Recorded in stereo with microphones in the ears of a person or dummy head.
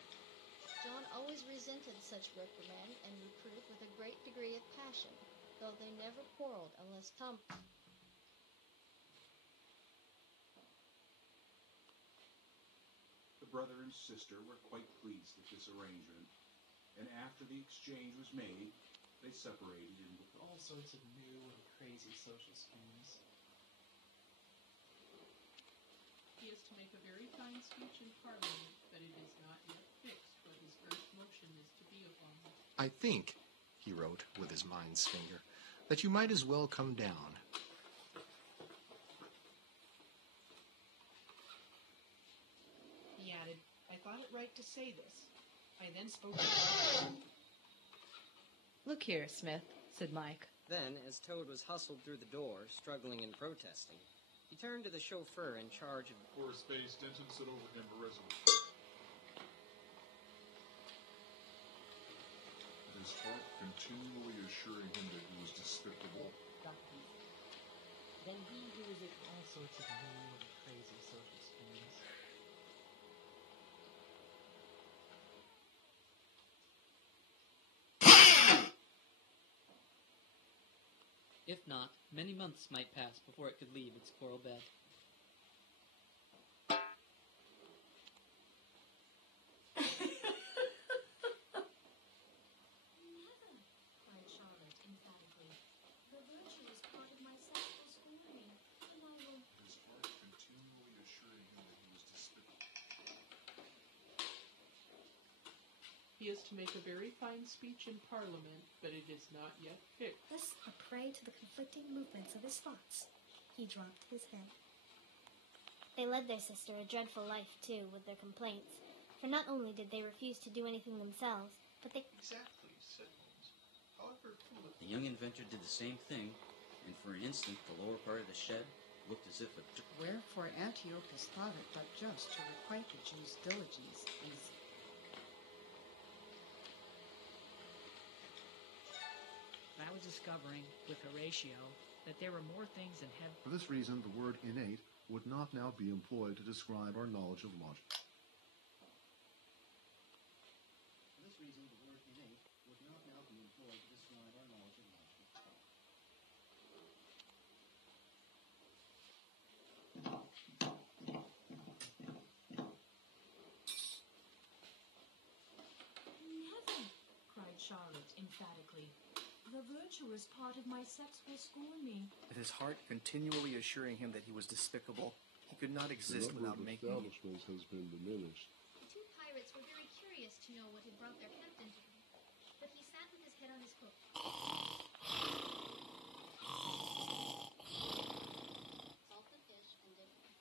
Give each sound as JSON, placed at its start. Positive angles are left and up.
{"t": 0.8, "sound": "a woman speaking", "side_deg": -15, "distance_m": 1.4}
{"t": 7.5, "sound": "knocking", "side_deg": -5, "distance_m": 2.5}
{"t": 13.4, "sound": "a man speaking", "side_deg": -10, "distance_m": 3.0}
{"t": 20.3, "sound": "a woman speaking", "side_deg": 35, "distance_m": 2.5}
{"t": 26.4, "sound": "a woman speaking", "side_deg": 70, "distance_m": 2.0}
{"t": 32.8, "sound": "a man speaking", "side_deg": -70, "distance_m": 0.5}
{"t": 37.7, "sound": "running footsteps", "side_deg": -15, "distance_m": 3.0}
{"t": 43.2, "sound": "a woman speaking", "side_deg": -30, "distance_m": 2.0}
{"t": 46.3, "sound": "a scream", "side_deg": 20, "distance_m": 4.0}
{"t": 48.9, "sound": "a woman speaking", "side_deg": -5, "distance_m": 0.8}
{"t": 50.7, "sound": "a man speaking", "side_deg": 10, "distance_m": 0.6}
{"t": 56.4, "sound": "a man speaking", "side_deg": -25, "distance_m": 3.0}
{"t": 58.5, "sound": "a cowbell", "side_deg": 85, "distance_m": 0.6}
{"t": 62.9, "sound": "a man speaking", "side_deg": 45, "distance_m": 2.5}
{"t": 66.6, "sound": "a man speaking", "side_deg": 25, "distance_m": 1.4}
{"t": 69.2, "sound": "a woman speaking", "side_deg": -10, "distance_m": 0.8}
{"t": 72.0, "sound": "whispering", "side_deg": 55, "distance_m": 2.5}
{"t": 78.0, "sound": "a drill", "side_deg": 35, "distance_m": 0.7}
{"t": 81.5, "sound": "a man speaking", "side_deg": 45, "distance_m": 0.8}
{"t": 86.7, "sound": "a snare drum", "side_deg": 30, "distance_m": 0.6}
{"t": 89.8, "sound": "a giggle", "side_deg": 5, "distance_m": 2.5}
{"t": 93.0, "sound": "a woman speaking", "side_deg": 75, "distance_m": 2.5}
{"t": 99.5, "sound": "a man speaking", "side_deg": -70, "distance_m": 2.5}
{"t": 102.6, "sound": "tapping", "side_deg": -15, "distance_m": 1.1}
{"t": 106.2, "sound": "a woman speaking", "side_deg": -45, "distance_m": 1.3}
{"t": 110.3, "sound": "a woman speaking", "side_deg": -60, "distance_m": 1.8}
{"t": 116.0, "sound": "a woman speaking", "side_deg": -35, "distance_m": 0.8}
{"t": 122.1, "sound": "a man speaking", "side_deg": -50, "distance_m": 3.5}
{"t": 124.8, "sound": "a man speaking", "side_deg": 60, "distance_m": 1.3}
{"t": 129.9, "sound": "a woman speaking", "side_deg": 80, "distance_m": 1.2}
{"t": 133.5, "sound": "a finger snap", "side_deg": -10, "distance_m": 1.4}
{"t": 139.8, "sound": "a man speaking", "side_deg": 75, "distance_m": 0.8}
{"t": 143.4, "sound": "a man speaking", "side_deg": -70, "distance_m": 0.6}
{"t": 147.9, "sound": "a camera shutter", "side_deg": 0, "distance_m": 1.6}
{"t": 151.2, "sound": "a man speaking", "side_deg": 50, "distance_m": 2.5}
{"t": 155.3, "sound": "a snare drum", "side_deg": 20, "distance_m": 4.0}
{"t": 159.9, "sound": "tapping", "side_deg": 55, "distance_m": 2.0}
{"t": 161.8, "sound": "a thud", "side_deg": -65, "distance_m": 2.0}
{"t": 163.7, "sound": "cutlery clinking", "side_deg": -60, "distance_m": 2.5}
{"t": 166.2, "sound": "a woman speaking", "side_deg": 80, "distance_m": 2.0}
{"t": 172.3, "sound": "a man speaking", "side_deg": -50, "distance_m": 0.6}
{"t": 176.1, "sound": "a man speaking", "side_deg": -30, "distance_m": 0.6}
{"t": 178.8, "sound": "a woman speaking", "side_deg": 60, "distance_m": 1.8}
{"t": 184.2, "sound": "snoring", "side_deg": 0, "distance_m": 0.6}
{"t": 189.1, "sound": "a woman speaking", "side_deg": 20, "distance_m": 4.0}